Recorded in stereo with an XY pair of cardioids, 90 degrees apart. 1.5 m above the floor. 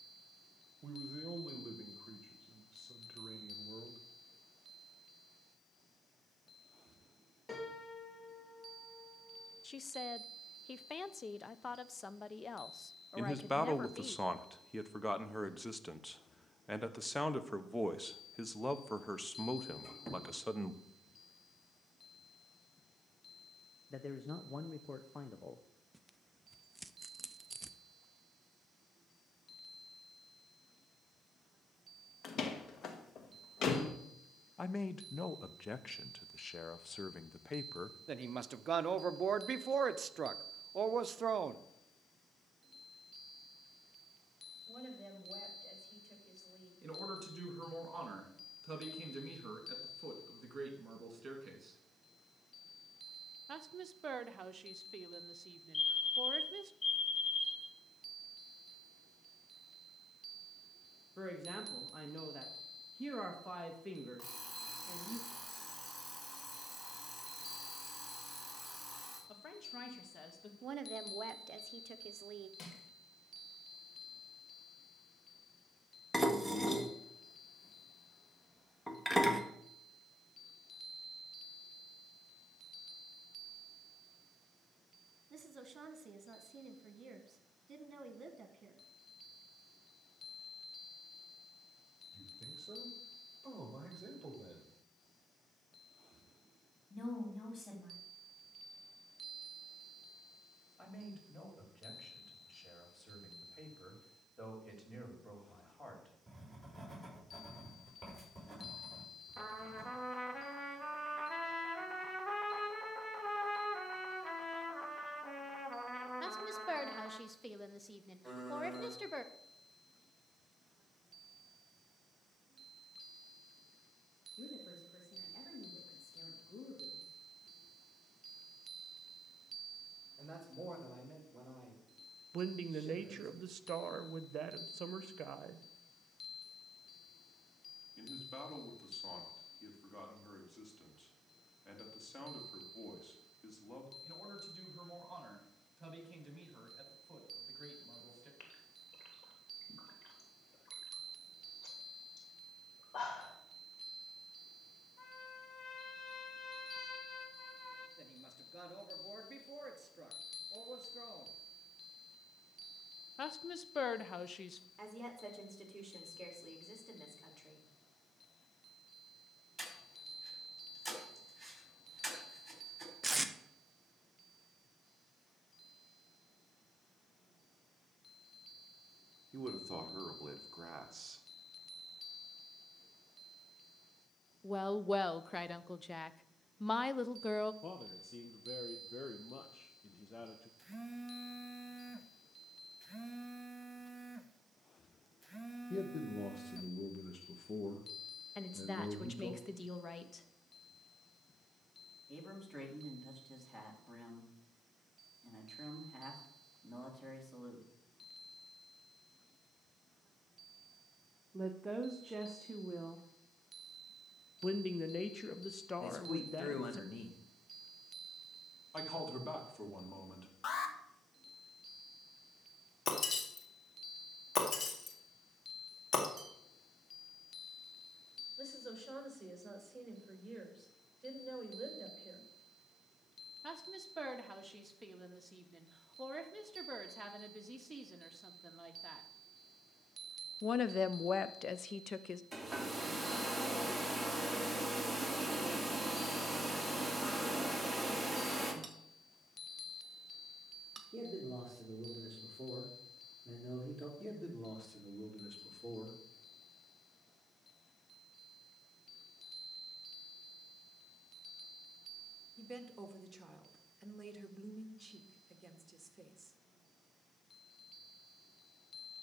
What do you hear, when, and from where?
0.8 s a man speaking: 50° right, 1.1 m
7.5 s a piano: 30° left, 2.5 m
9.6 s a woman speaking: 40° left, 0.6 m
13.2 s a man speaking: 10° left, 0.9 m
19.7 s a squeak: 5° right, 1.3 m
23.9 s a man speaking: 35° left, 0.7 m
25.9 s tearing paper: 10° right, 0.5 m
32.2 s a door slam: 70° left, 1.4 m
34.6 s a man speaking: 40° left, 0.7 m
38.1 s a woman speaking: 55° right, 0.6 m
44.7 s a woman speaking: 10° right, 6 m
46.8 s a man speaking: 40° right, 2.5 m
53.5 s a woman speaking: 50° right, 0.8 m
55.7 s a fire alarm: 25° left, 3 m
61.2 s a man speaking: straight ahead, 1.4 m
64.2 s an alarm clock: 10° left, 4 m
69.3 s a woman speaking: 55° left, 1.9 m
70.6 s a woman speaking: 65° right, 0.6 m
72.6 s crushing: 70° left, 2.5 m
76.1 s dishes clattering: 10° left, 1.5 m
85.3 s a woman speaking: 50° right, 1.7 m
92.1 s a man speaking: 35° right, 6 m
96.9 s a woman speaking: 45° left, 3 m
100.8 s a man speaking: 10° left, 4 m
106.3 s writing: 10° right, 5.5 m
109.4 s a trumpet: 5° left, 1.8 m
116.2 s a woman speaking: 5° left, 1.1 m
118.2 s typing on a keyboard: 15° right, 5.5 m
124.4 s a woman speaking: 70° left, 2 m
130.2 s a man speaking: 15° right, 6.5 m
132.3 s a man speaking: 70° right, 0.8 m
138.0 s a man speaking: 20° left, 3 m
144.0 s a man speaking: 25° right, 5 m
148.4 s a gasp: 70° left, 2.5 m
155.0 s a trumpet: 60° left, 1.5 m
158.0 s a woman speaking: 40° right, 3 m
163.2 s a woman speaking: 55° left, 0.7 m
164.8 s a woman speaking: 15° right, 4 m
169.6 s breathing: 5° right, 5 m
173.0 s tape being pulled: 15° right, 1.0 m
179.3 s a man speaking: 30° right, 1.3 m
184.4 s a woman speaking: 20° left, 0.5 m
187.6 s a man speaking: 40° left, 1.0 m
190.6 s a phone buzzing: 5° right, 0.9 m
195.7 s a man speaking: 45° left, 1.3 m
198.3 s a woman speaking: 40° left, 1.3 m
202.1 s a man speaking: 5° left, 3 m
211.3 s a woman speaking: 30° right, 1.0 m
214.4 s a man speaking: 35° left, 0.9 m
215.8 s a man speaking: 70° left, 1.5 m
218.7 s a man speaking: 20° left, 2.5 m
220.4 s an alarm: 65° left, 1.5 m
222.9 s breaking glass: 45° left, 2 m
226.2 s a bell: 45° right, 2.5 m
228.4 s a woman speaking: 20° right, 5 m
233.4 s a woman speaking: 15° right, 1.8 m
240.4 s a woman speaking: 55° left, 0.6 m
242.3 s a hair dryer: 10° right, 2.5 m
248.6 s a bell: 45° right, 1.5 m
250.9 s a man speaking: 20° right, 3 m
254.0 s a man speaking: 5° right, 3.5 m
262.4 s a woman speaking: 25° right, 1.7 m